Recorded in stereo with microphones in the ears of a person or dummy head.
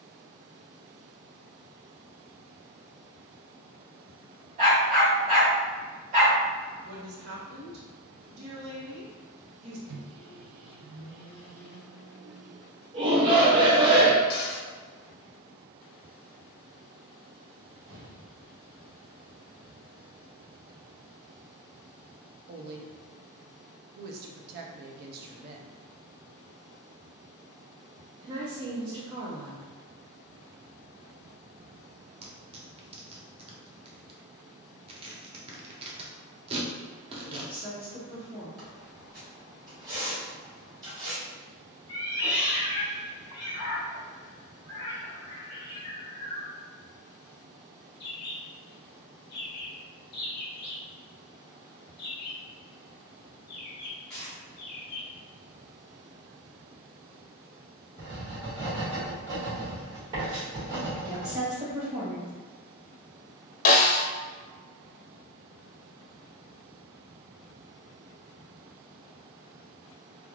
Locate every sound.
4.6 s a dog barking: 40° right (ahead or behind), 2.0 m
6.8 s a woman speaking: 85° right, 1.2 m
9.9 s a microwave: 55° right (ahead or behind), 0.5 m
12.9 s a shout: 30° right (ahead or behind), 1.0 m
14.3 s a cupboard door: 55° left (ahead or behind), 0.7 m
17.8 s a whoosh: 65° right (ahead or behind), 0.8 m
22.5 s a woman speaking: 55° right (ahead or behind), 0.7 m
28.2 s a woman speaking: 30° right (ahead or behind), 0.6 m
32.2 s tearing paper: 30° right (ahead or behind), 0.7 m
37.2 s a woman speaking: 10° right (ahead or behind), 1.2 m
38.6 s a squeak: 25° right (ahead or behind), 1.5 m
41.9 s a cat meowing: 10° left (ahead or behind), 1.4 m
48.0 s a bird: 55° left (ahead or behind), 0.6 m
54.1 s a dropped coin: centre (ahead or behind), 1.3 m
58.0 s writing: 30° right (ahead or behind), 1.5 m
61.0 s a woman speaking: 35° right (ahead or behind), 1.8 m
63.6 s a snare drum: 45° left (ahead or behind), 0.6 m